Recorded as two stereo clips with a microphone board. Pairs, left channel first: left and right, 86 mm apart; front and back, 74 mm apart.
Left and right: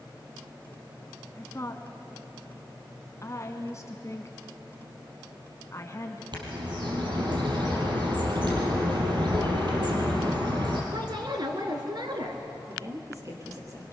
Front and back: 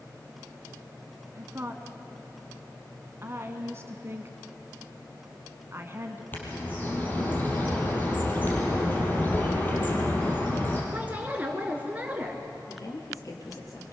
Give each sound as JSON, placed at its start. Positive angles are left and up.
{"t": 1.4, "sound": "a woman speaking", "azimuth_deg": 135, "distance_m": 1.8}
{"t": 6.3, "sound": "a bird", "azimuth_deg": -65, "distance_m": 4.0}
{"t": 10.9, "sound": "a woman speaking", "azimuth_deg": -115, "distance_m": 2.5}
{"t": 12.7, "sound": "a woman speaking", "azimuth_deg": -40, "distance_m": 4.5}